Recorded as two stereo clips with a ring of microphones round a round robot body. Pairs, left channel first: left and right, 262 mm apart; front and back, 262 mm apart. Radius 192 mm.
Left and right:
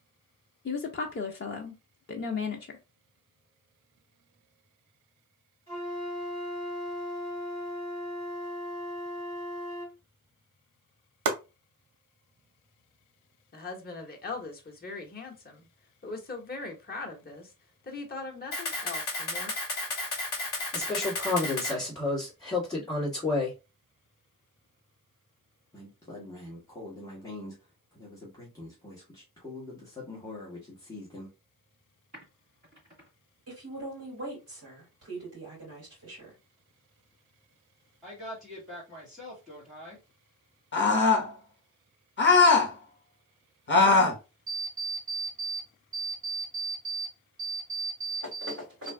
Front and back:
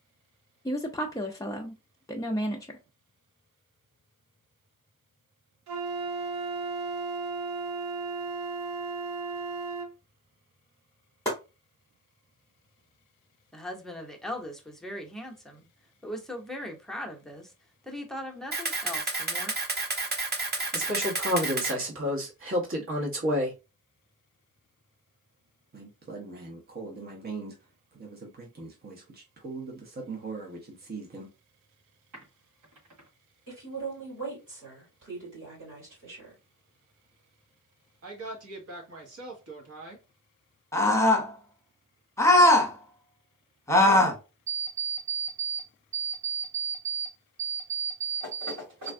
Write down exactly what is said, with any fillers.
He was a popular fellow, but no manager. The husband of the eldest was very handsome, but was so very proud of this that he thought of nothing else from them. A special providence, I suppose, helped it on its way. My blood ran cold in my veins, for there was a break in his voice which told of the sudden horror which had seized him. If you would only wait, sir, pleaded the agonized Fisher. I got to get back myself, don't I? Ah! Ah! Ah!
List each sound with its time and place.
0.7 s a woman speaking: 75° left, 0.6 m
5.7 s a flute: 170° left, 0.5 m
11.2 s chopping: 80° right, 0.7 m
13.5 s a woman speaking: 90° left, 0.9 m
18.5 s a camera shutter: 125° left, 0.8 m
20.7 s a man speaking: 165° left, 1.4 m
25.7 s a man speaking: 160° left, 0.9 m
32.1 s typing on a keyboard: 160° right, 1.5 m
33.5 s a woman speaking: 130° right, 2 m
38.0 s a woman speaking: straight behind, 1.2 m
40.7 s a scream: 75° left, 1.2 m
44.5 s an alarm clock: 140° right, 2 m